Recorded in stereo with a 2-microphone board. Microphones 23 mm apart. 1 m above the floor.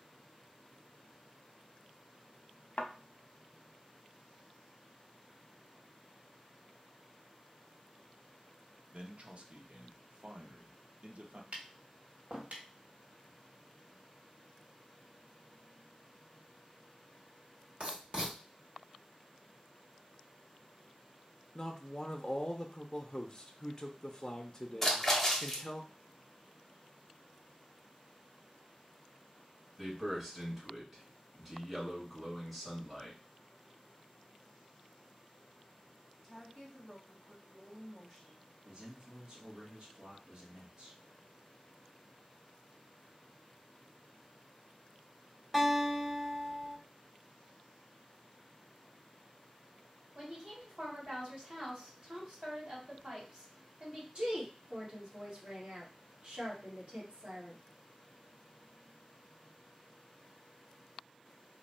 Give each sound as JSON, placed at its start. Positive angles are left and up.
{"t": 2.8, "sound": "a thud", "side_deg": 60, "distance_m": 0.7}
{"t": 8.9, "sound": "a man speaking", "side_deg": -55, "distance_m": 0.7}
{"t": 11.5, "sound": "tapping", "side_deg": -60, "distance_m": 1.3}
{"t": 17.8, "sound": "writing", "side_deg": -55, "distance_m": 1.7}
{"t": 21.6, "sound": "a man speaking", "side_deg": 25, "distance_m": 0.5}
{"t": 24.8, "sound": "a splash", "side_deg": 10, "distance_m": 0.8}
{"t": 29.8, "sound": "a man speaking", "side_deg": -5, "distance_m": 2.0}
{"t": 36.2, "sound": "a woman speaking", "side_deg": -15, "distance_m": 1.7}
{"t": 38.6, "sound": "a man speaking", "side_deg": -35, "distance_m": 1.2}
{"t": 45.5, "sound": "a guitar", "side_deg": -15, "distance_m": 1.8}
{"t": 50.1, "sound": "a woman speaking", "side_deg": -40, "distance_m": 2.0}
{"t": 54.1, "sound": "a woman speaking", "side_deg": -45, "distance_m": 1.6}